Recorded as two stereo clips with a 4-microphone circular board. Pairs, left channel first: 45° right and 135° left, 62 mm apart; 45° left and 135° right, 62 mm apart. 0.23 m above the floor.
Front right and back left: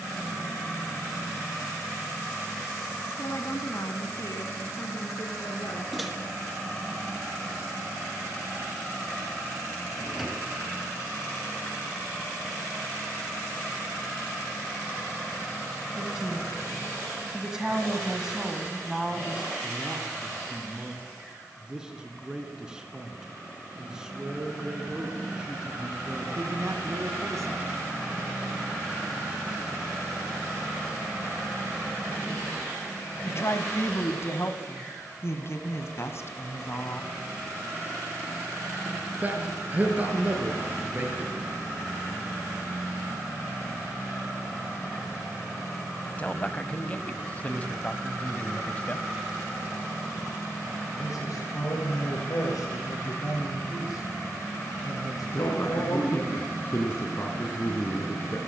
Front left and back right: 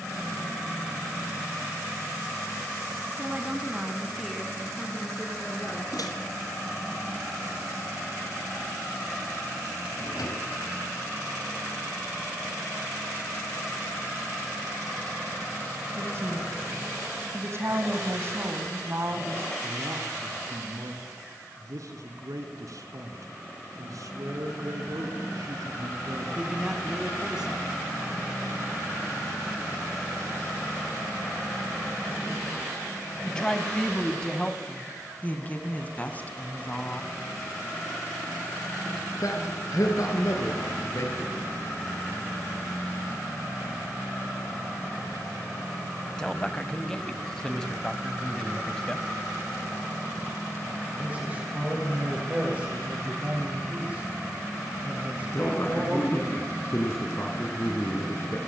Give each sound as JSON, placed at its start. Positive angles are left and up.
{"t": 3.1, "sound": "a woman speaking", "azimuth_deg": -85, "distance_m": 2.0}
{"t": 5.9, "sound": "a microwave", "azimuth_deg": 45, "distance_m": 3.0}
{"t": 9.9, "sound": "a drawer", "azimuth_deg": 50, "distance_m": 2.5}
{"t": 15.9, "sound": "a woman speaking", "azimuth_deg": -150, "distance_m": 2.0}
{"t": 19.6, "sound": "a man speaking", "azimuth_deg": -150, "distance_m": 3.0}
{"t": 26.4, "sound": "a man speaking", "azimuth_deg": 150, "distance_m": 1.9}
{"t": 33.2, "sound": "a woman speaking", "azimuth_deg": -25, "distance_m": 2.0}
{"t": 35.2, "sound": "a woman speaking", "azimuth_deg": -15, "distance_m": 2.5}
{"t": 39.2, "sound": "a man speaking", "azimuth_deg": 70, "distance_m": 4.0}
{"t": 46.1, "sound": "a man speaking", "azimuth_deg": -20, "distance_m": 1.4}
{"t": 51.0, "sound": "a man speaking", "azimuth_deg": -70, "distance_m": 6.5}
{"t": 55.2, "sound": "a man speaking", "azimuth_deg": 5, "distance_m": 2.5}